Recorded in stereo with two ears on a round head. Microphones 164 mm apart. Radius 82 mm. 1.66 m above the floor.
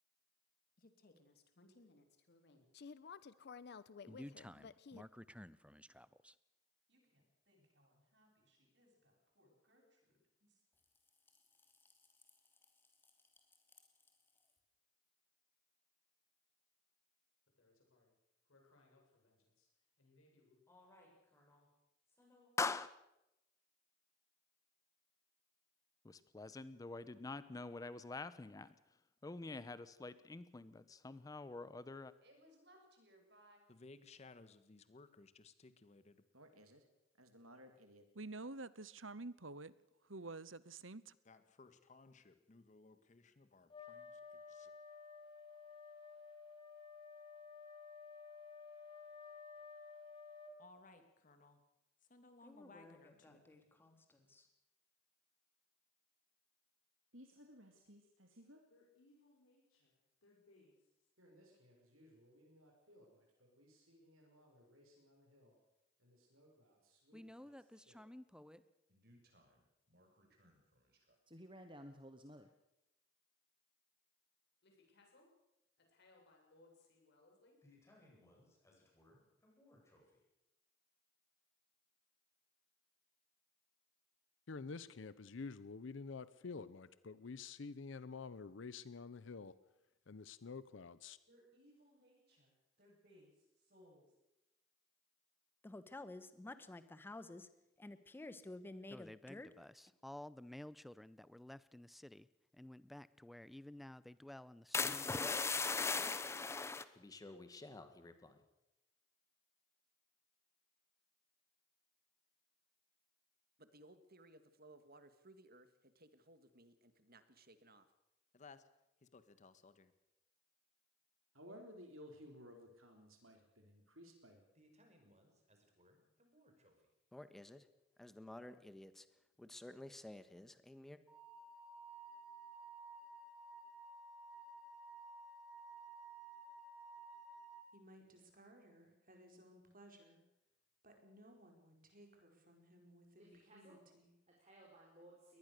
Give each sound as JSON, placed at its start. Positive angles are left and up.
{"t": 0.8, "sound": "a woman speaking", "side_deg": 50, "distance_m": 2.5}
{"t": 2.7, "sound": "a woman speaking", "side_deg": 60, "distance_m": 0.8}
{"t": 4.1, "sound": "a man speaking", "side_deg": -5, "distance_m": 0.6}
{"t": 6.9, "sound": "a woman speaking", "side_deg": -65, "distance_m": 9.5}
{"t": 10.7, "sound": "a pop", "side_deg": 10, "distance_m": 3.0}
{"t": 17.5, "sound": "a man speaking", "side_deg": 85, "distance_m": 8.5}
{"t": 20.7, "sound": "a woman speaking", "side_deg": 15, "distance_m": 7.0}
{"t": 22.6, "sound": "a clap", "side_deg": 15, "distance_m": 0.8}
{"t": 26.1, "sound": "a man speaking", "side_deg": 20, "distance_m": 1.0}
{"t": 32.2, "sound": "a woman speaking", "side_deg": -60, "distance_m": 6.5}
{"t": 33.7, "sound": "a man speaking", "side_deg": 35, "distance_m": 1.5}
{"t": 36.3, "sound": "a man speaking", "side_deg": -85, "distance_m": 3.5}
{"t": 38.1, "sound": "a woman speaking", "side_deg": -70, "distance_m": 0.8}
{"t": 41.2, "sound": "a man speaking", "side_deg": 40, "distance_m": 1.9}
{"t": 43.7, "sound": "a flute", "side_deg": 30, "distance_m": 4.0}
{"t": 50.6, "sound": "a woman speaking", "side_deg": 45, "distance_m": 3.0}
{"t": 52.4, "sound": "a woman speaking", "side_deg": 10, "distance_m": 3.5}
{"t": 57.1, "sound": "a woman speaking", "side_deg": -80, "distance_m": 2.5}
{"t": 58.7, "sound": "a woman speaking", "side_deg": 85, "distance_m": 5.5}
{"t": 61.2, "sound": "a man speaking", "side_deg": -80, "distance_m": 6.0}
{"t": 67.1, "sound": "a woman speaking", "side_deg": -5, "distance_m": 0.8}
{"t": 68.9, "sound": "a man speaking", "side_deg": -55, "distance_m": 6.5}
{"t": 71.3, "sound": "a man speaking", "side_deg": -25, "distance_m": 1.1}
{"t": 74.6, "sound": "a woman speaking", "side_deg": 65, "distance_m": 7.5}
{"t": 77.6, "sound": "a man speaking", "side_deg": 15, "distance_m": 10.0}
{"t": 84.5, "sound": "a man speaking", "side_deg": 75, "distance_m": 0.9}
{"t": 91.3, "sound": "a woman speaking", "side_deg": -50, "distance_m": 9.5}
{"t": 95.6, "sound": "a woman speaking", "side_deg": 10, "distance_m": 1.5}
{"t": 98.9, "sound": "a man speaking", "side_deg": 0, "distance_m": 0.5}
{"t": 104.7, "sound": "a splash", "side_deg": 15, "distance_m": 1.0}
{"t": 107.0, "sound": "a man speaking", "side_deg": 20, "distance_m": 2.5}
{"t": 113.6, "sound": "a man speaking", "side_deg": -55, "distance_m": 1.9}
{"t": 118.3, "sound": "a man speaking", "side_deg": 40, "distance_m": 1.6}
{"t": 121.3, "sound": "a man speaking", "side_deg": -85, "distance_m": 3.5}
{"t": 124.5, "sound": "a man speaking", "side_deg": -40, "distance_m": 5.5}
{"t": 127.1, "sound": "a man speaking", "side_deg": 0, "distance_m": 1.4}
{"t": 131.1, "sound": "a flute", "side_deg": -5, "distance_m": 5.5}
{"t": 137.7, "sound": "a woman speaking", "side_deg": -50, "distance_m": 5.0}
{"t": 143.2, "sound": "a woman speaking", "side_deg": -40, "distance_m": 5.0}